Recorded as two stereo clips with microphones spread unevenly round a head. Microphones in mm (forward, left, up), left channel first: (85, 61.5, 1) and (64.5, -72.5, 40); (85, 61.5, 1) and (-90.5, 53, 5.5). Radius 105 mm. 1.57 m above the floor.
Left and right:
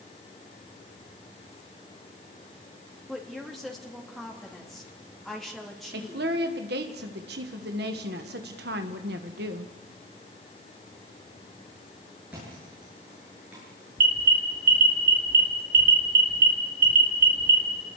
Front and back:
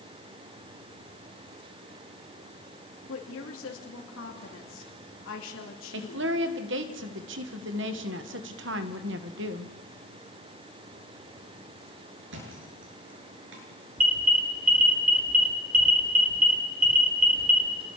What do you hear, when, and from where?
3.1 s a woman speaking: 10° right, 3 m
5.9 s a woman speaking: 135° right, 1.6 m
12.3 s a thud: straight behind, 7 m
14.0 s an alarm: 120° right, 3 m